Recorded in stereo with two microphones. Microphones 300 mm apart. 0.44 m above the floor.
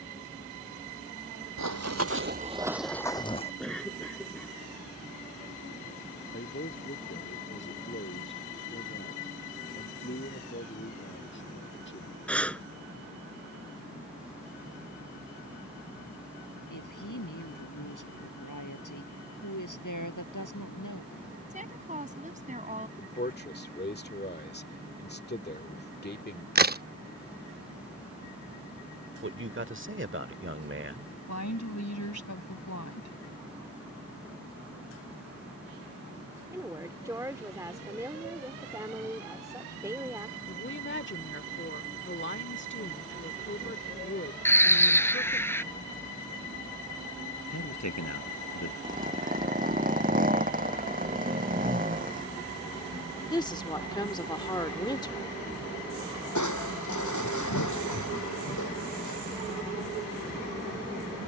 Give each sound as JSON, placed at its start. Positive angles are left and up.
{"t": 1.6, "sound": "running footsteps", "side_deg": -70}
{"t": 3.6, "sound": "a cough", "side_deg": 0}
{"t": 6.3, "sound": "a man speaking", "side_deg": 40}
{"t": 12.3, "sound": "breathing", "side_deg": 5}
{"t": 16.7, "sound": "a woman speaking", "side_deg": 85}
{"t": 21.5, "sound": "a woman speaking", "side_deg": -25}
{"t": 23.0, "sound": "a man speaking", "side_deg": 35}
{"t": 26.6, "sound": "a crack", "side_deg": -35}
{"t": 29.2, "sound": "a man speaking", "side_deg": -40}
{"t": 31.3, "sound": "a woman speaking", "side_deg": 65}
{"t": 36.5, "sound": "a woman speaking", "side_deg": -10}
{"t": 40.5, "sound": "a woman speaking", "side_deg": 40}
{"t": 44.5, "sound": "a bird", "side_deg": 10}
{"t": 47.5, "sound": "a man speaking", "side_deg": 65}
{"t": 48.8, "sound": "a zipper", "side_deg": -30}
{"t": 53.3, "sound": "a woman speaking", "side_deg": 15}
{"t": 56.4, "sound": "crushing", "side_deg": 75}